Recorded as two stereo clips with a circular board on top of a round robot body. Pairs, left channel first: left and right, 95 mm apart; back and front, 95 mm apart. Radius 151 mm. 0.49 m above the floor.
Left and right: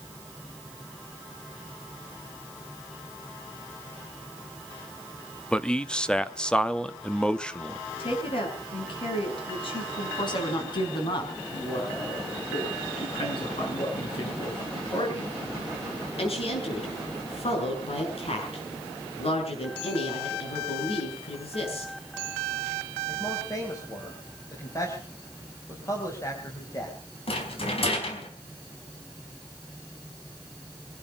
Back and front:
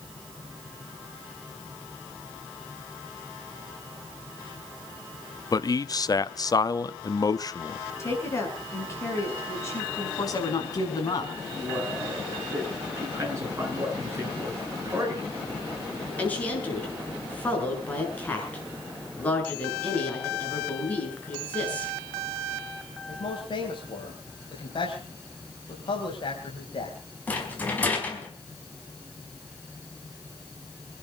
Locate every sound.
5.5 s a man speaking: 165° left, 1.0 m
8.0 s a woman speaking: 115° left, 7.5 m
10.2 s a woman speaking: 130° left, 5.5 m
11.5 s a man speaking: 60° left, 9 m
16.2 s a woman speaking: 105° left, 7.5 m
23.1 s a man speaking: 145° left, 4.5 m
27.3 s a rattle: 105° left, 4.5 m